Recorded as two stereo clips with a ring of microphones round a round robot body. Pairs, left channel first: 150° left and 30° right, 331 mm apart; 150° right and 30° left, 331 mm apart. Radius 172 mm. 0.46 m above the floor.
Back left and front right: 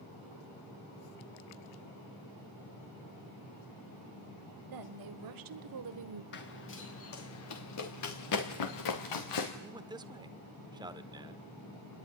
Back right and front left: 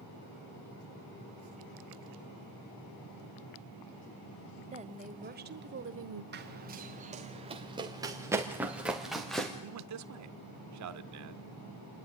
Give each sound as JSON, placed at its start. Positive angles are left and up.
{"t": 4.7, "sound": "a woman speaking", "azimuth_deg": -40, "distance_m": 2.0}
{"t": 6.3, "sound": "running footsteps", "azimuth_deg": 90, "distance_m": 3.0}
{"t": 9.6, "sound": "a man speaking", "azimuth_deg": 45, "distance_m": 1.1}